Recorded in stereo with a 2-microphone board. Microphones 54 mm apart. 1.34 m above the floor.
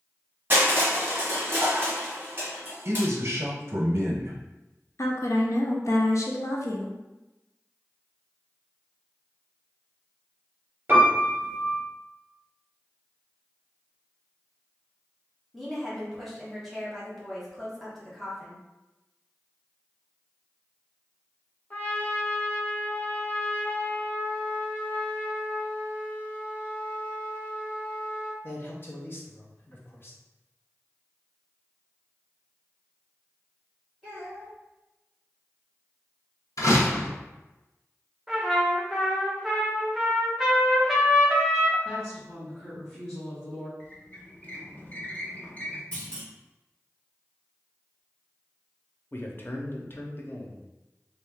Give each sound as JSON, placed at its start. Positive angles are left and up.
{"t": 0.5, "sound": "crushing", "side_deg": -40, "distance_m": 1.2}
{"t": 2.9, "sound": "a man speaking", "side_deg": -50, "distance_m": 0.9}
{"t": 5.0, "sound": "a woman speaking", "side_deg": 65, "distance_m": 0.8}
{"t": 10.9, "sound": "a piano", "side_deg": -40, "distance_m": 2.0}
{"t": 15.5, "sound": "a woman speaking", "side_deg": 0, "distance_m": 1.3}
{"t": 21.7, "sound": "a trumpet", "side_deg": 30, "distance_m": 0.8}
{"t": 28.4, "sound": "a man speaking", "side_deg": 40, "distance_m": 1.1}
{"t": 34.0, "sound": "a child speaking", "side_deg": 5, "distance_m": 1.8}
{"t": 36.6, "sound": "a door slam", "side_deg": 70, "distance_m": 1.0}
{"t": 38.3, "sound": "a trumpet", "side_deg": -5, "distance_m": 0.9}
{"t": 41.9, "sound": "a woman speaking", "side_deg": 10, "distance_m": 1.8}
{"t": 43.8, "sound": "a squeak", "side_deg": 30, "distance_m": 0.9}
{"t": 45.9, "sound": "a clunk", "side_deg": 20, "distance_m": 1.9}
{"t": 49.1, "sound": "a man speaking", "side_deg": 40, "distance_m": 0.7}